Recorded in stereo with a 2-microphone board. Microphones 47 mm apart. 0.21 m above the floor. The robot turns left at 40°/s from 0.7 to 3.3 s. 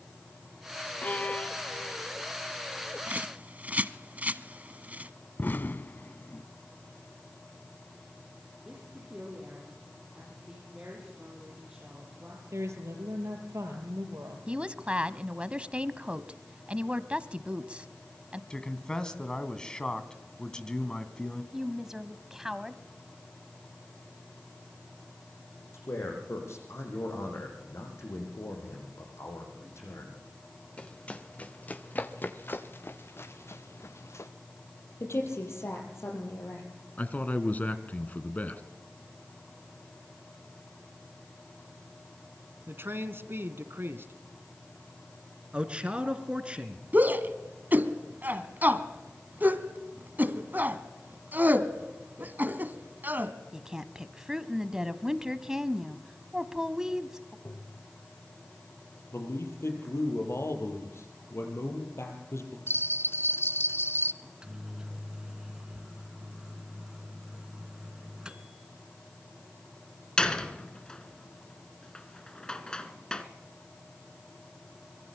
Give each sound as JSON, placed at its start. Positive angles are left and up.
{"t": 1.0, "sound": "a violin", "azimuth_deg": 55, "distance_m": 1.8}
{"t": 3.1, "sound": "a bird", "side_deg": -40, "distance_m": 0.9}
{"t": 5.4, "sound": "an explosion", "side_deg": 45, "distance_m": 0.6}
{"t": 8.7, "sound": "a woman speaking", "side_deg": -20, "distance_m": 7.0}
{"t": 12.5, "sound": "a woman speaking", "side_deg": -75, "distance_m": 6.0}
{"t": 14.5, "sound": "a woman speaking", "side_deg": -25, "distance_m": 1.1}
{"t": 18.5, "sound": "a man speaking", "side_deg": 15, "distance_m": 2.0}
{"t": 21.5, "sound": "a woman speaking", "side_deg": -10, "distance_m": 1.4}
{"t": 25.7, "sound": "a man speaking", "side_deg": 65, "distance_m": 9.0}
{"t": 30.8, "sound": "running footsteps", "side_deg": 25, "distance_m": 3.0}
{"t": 35.0, "sound": "a woman speaking", "side_deg": 65, "distance_m": 7.0}
{"t": 37.0, "sound": "a man speaking", "side_deg": 35, "distance_m": 2.0}
{"t": 42.7, "sound": "a man speaking", "side_deg": -55, "distance_m": 2.5}
{"t": 45.5, "sound": "a man speaking", "side_deg": -20, "distance_m": 2.5}
{"t": 46.9, "sound": "a shout", "side_deg": -40, "distance_m": 1.6}
{"t": 53.5, "sound": "a woman speaking", "side_deg": -15, "distance_m": 1.1}
{"t": 57.5, "sound": "tapping", "side_deg": 45, "distance_m": 4.0}
{"t": 59.1, "sound": "a man speaking", "side_deg": 65, "distance_m": 7.0}
{"t": 62.7, "sound": "a bell", "side_deg": 60, "distance_m": 0.9}
{"t": 64.2, "sound": "a microwave", "side_deg": -15, "distance_m": 2.5}
{"t": 70.2, "sound": "a door slam", "side_deg": 15, "distance_m": 1.9}